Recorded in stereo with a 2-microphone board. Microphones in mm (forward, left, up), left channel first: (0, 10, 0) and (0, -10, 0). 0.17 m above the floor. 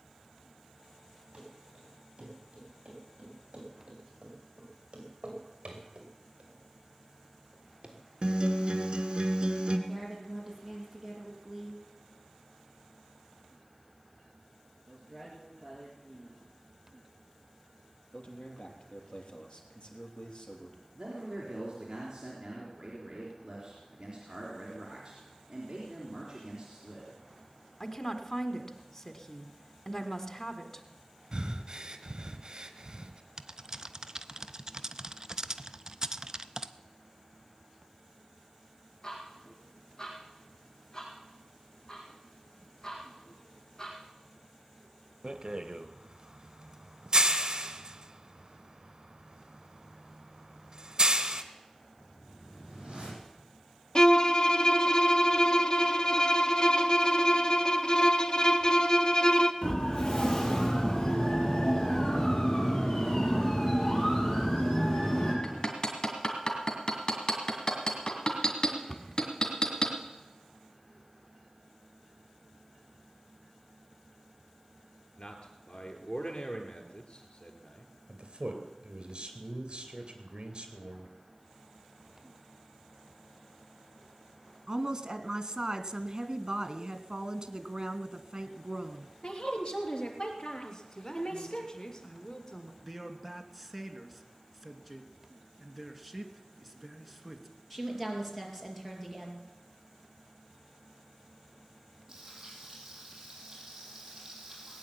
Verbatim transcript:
Filtering back to their playfellows, considerably sobered. Then from their hills the gods sent down a great array of cliffs against hard red rocks, and bade them march against Slid. I cannot find it, said he, and I must have it. What can I do? Not by ordinary methods, said I. At the foot, there was a smooth stretch of green sward. Almost at my side, some heavy body had fallen to the ground with a faint groan. My head and shoulders are quite dry, and my skirt... Jace, I will tell them. They are bad sailors, said Jace, and their ship is very swift. She went down the steps and turned again.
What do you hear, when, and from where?
1.3 s running footsteps: 60° right (ahead or behind), 9.5 m; by 8.0 s 50° right (ahead or behind), 3 m
8.2 s a guitar: 50° right (ahead or behind), 1.4 m
9.9 s a woman speaking: 10° right (ahead or behind), 5 m
14.9 s a man speaking: 5° left (ahead or behind), 3.5 m
18.1 s a man speaking: 60° left (ahead or behind), 3.5 m
20.9 s a man speaking: 35° right (ahead or behind), 3 m
27.8 s a woman speaking: 30° left (ahead or behind), 1.6 m
31.3 s breathing: 35° right (ahead or behind), 1.1 m
33.4 s typing on a keyboard: 35° right (ahead or behind), 0.5 m
39.0 s ticking: 30° left (ahead or behind), 4.5 m
45.2 s a rattle: 35° right (ahead or behind), 0.9 m
51.9 s a whoosh: 55° right (ahead or behind), 9 m
54.0 s a violin: 40° left (ahead or behind), 0.8 m
59.6 s a siren: 55° left (ahead or behind), 5.5 m; by 65.3 s 25° left (ahead or behind), 7 m
65.4 s hammering: 45° left (ahead or behind), 2.5 m
68.9 s a cupboard door: 35° left (ahead or behind), 1.8 m
75.2 s a man speaking: 65° left (ahead or behind), 2.5 m
78.1 s a man speaking: 50° right (ahead or behind), 3 m
84.7 s a woman speaking: 35° right (ahead or behind), 1.2 m
89.2 s a woman speaking: 55° left (ahead or behind), 3.5 m
90.6 s a woman speaking: 35° left (ahead or behind), 1.3 m
92.8 s a man speaking: centre (ahead or behind), 1.7 m
97.7 s a woman speaking: 5° left (ahead or behind), 4 m
102.1 s frying: 25° right (ahead or behind), 6 m